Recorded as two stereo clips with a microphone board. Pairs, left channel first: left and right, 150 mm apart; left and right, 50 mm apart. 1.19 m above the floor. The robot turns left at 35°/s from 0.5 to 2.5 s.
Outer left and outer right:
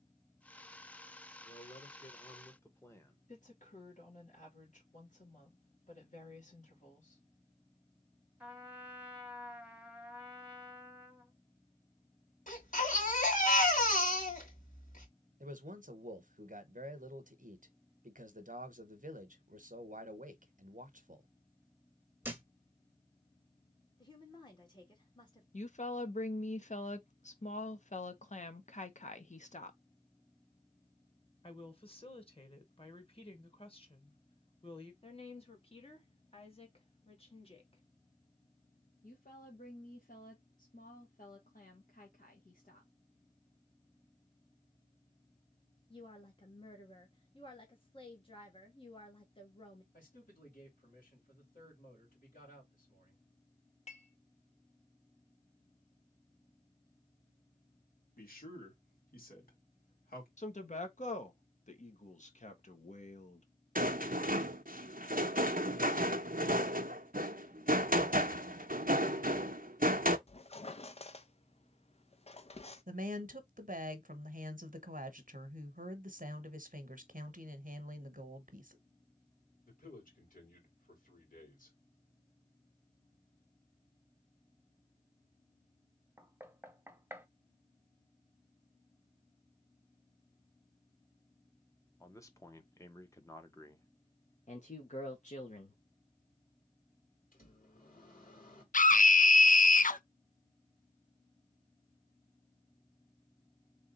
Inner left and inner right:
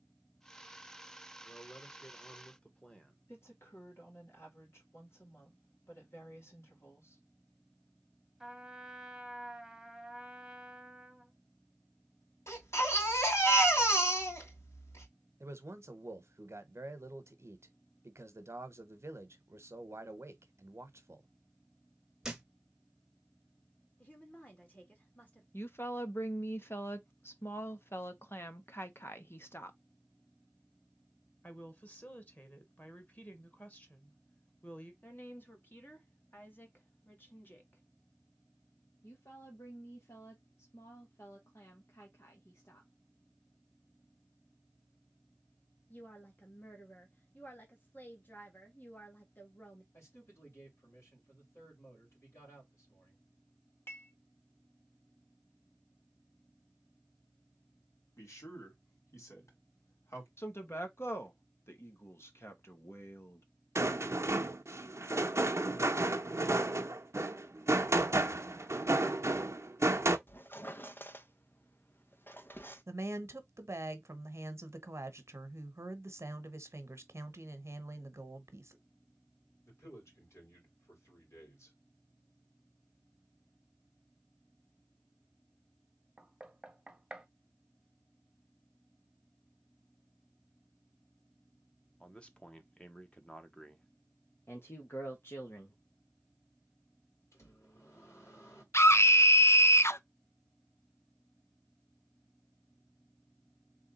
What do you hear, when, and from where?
1.4 s a man speaking: 55° left, 1.4 m; by 3.2 s 15° left, 1.4 m
3.3 s a woman speaking: 55° left (ahead or behind), 2.5 m
8.4 s a trumpet: 10° right (ahead or behind), 1.1 m
12.5 s a baby crying: 60° left (ahead or behind), 2.5 m
15.4 s a man speaking: 60° right (ahead or behind), 0.9 m
22.2 s a thud: 15° right (ahead or behind), 1.1 m
24.0 s a woman speaking: 30° left (ahead or behind), 2 m
25.5 s a woman speaking: 55° left (ahead or behind), 0.9 m
31.4 s a woman speaking: 40° left (ahead or behind), 1.3 m
35.0 s a woman speaking: 40° left (ahead or behind), 1.7 m
39.0 s a woman speaking: 65° left (ahead or behind), 1.3 m
45.9 s a woman speaking: 35° left (ahead or behind), 1.0 m
49.9 s a man speaking: 60° left (ahead or behind), 2.5 m
53.9 s dishes clattering: 45° left (ahead or behind), 1.1 m
58.2 s a man speaking: 75° left (ahead or behind), 3 m
60.4 s a man speaking: 55° left (ahead or behind), 1.2 m
63.8 s a rattle: 65° right (ahead or behind), 0.6 m
70.3 s a squeak: 45° left (ahead or behind), 0.5 m
72.9 s a woman speaking: 65° right (ahead or behind), 1.0 m
79.7 s a man speaking: 65° left (ahead or behind), 3 m
86.2 s knocking: 15° right (ahead or behind), 0.7 m
92.0 s a man speaking: 20° left (ahead or behind), 1.0 m
94.5 s a man speaking: 55° left (ahead or behind), 1.0 m
97.3 s a microwave: 65° left (ahead or behind), 3 m
98.7 s a scream: 65° left (ahead or behind), 0.5 m